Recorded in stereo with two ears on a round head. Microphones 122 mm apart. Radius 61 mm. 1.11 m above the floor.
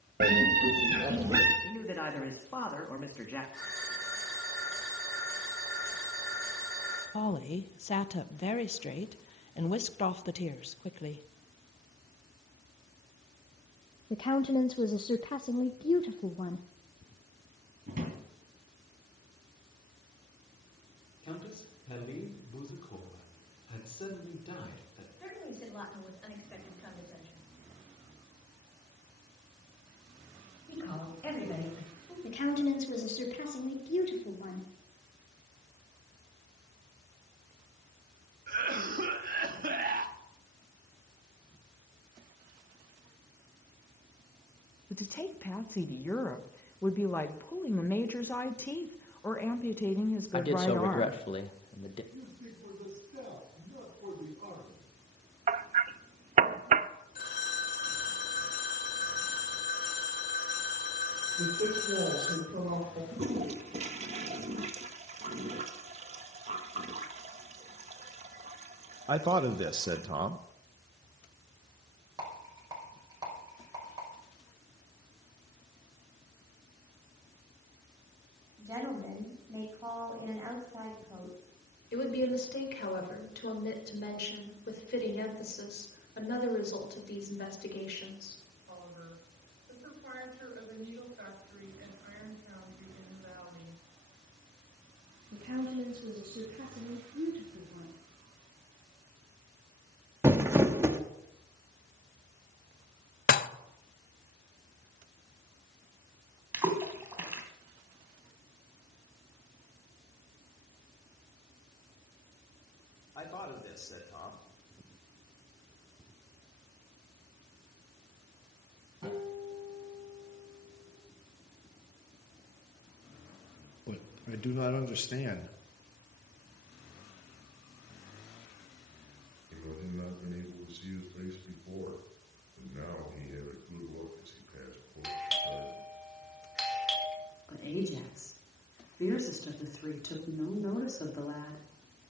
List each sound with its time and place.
0.2 s a scream: 70° right (ahead or behind), 1.8 m; by 1.5 s 15° right (ahead or behind), 2 m
1.6 s a man speaking: 15° left (ahead or behind), 1.9 m
3.5 s a phone ringing: 10° left (ahead or behind), 7 m
7.1 s a woman speaking: 45° left (ahead or behind), 0.7 m
14.1 s a woman speaking: 35° left (ahead or behind), 0.6 m
17.9 s a drawer: 60° right (ahead or behind), 3 m
21.2 s a man speaking: 40° left (ahead or behind), 4 m
25.2 s a woman speaking: 10° left (ahead or behind), 6 m
30.7 s a woman speaking: 15° left (ahead or behind), 5 m
32.2 s a woman speaking: 55° left (ahead or behind), 3 m
38.5 s a cough: 65° right (ahead or behind), 1.6 m
44.9 s a woman speaking: 15° left (ahead or behind), 1.3 m
50.3 s a man speaking: 45° left (ahead or behind), 1.3 m
52.1 s a man speaking: 55° right (ahead or behind), 9.5 m
55.5 s hammering: 50° right (ahead or behind), 0.6 m
57.1 s a phone ringing: 75° left (ahead or behind), 3 m
61.4 s a woman speaking: 60° right (ahead or behind), 4 m
63.1 s a toilet flushing: 50° right (ahead or behind), 1.4 m
69.1 s a man speaking: 30° right (ahead or behind), 0.6 m
72.2 s a rattle: 25° right (ahead or behind), 6 m
78.6 s a woman speaking: 20° right (ahead or behind), 7 m
81.9 s a woman speaking: 85° left, 4.5 m
88.7 s a woman speaking: 85° right, 6 m
95.3 s a woman speaking: 65° right (ahead or behind), 2.5 m
100.2 s crumpling: 20° right (ahead or behind), 0.9 m
103.3 s dishes clattering: 65° left (ahead or behind), 0.6 m
106.5 s a splash: 15° right (ahead or behind), 2.5 m
113.2 s a man speaking: 25° left (ahead or behind), 3.5 m
119.0 s a guitar: 30° right (ahead or behind), 6.5 m
123.9 s a man speaking: 65° left (ahead or behind), 1.3 m
129.5 s a man speaking: 90° right, 4 m
135.0 s a doorbell: 5° right (ahead or behind), 3 m
137.5 s a woman speaking: 25° left (ahead or behind), 3 m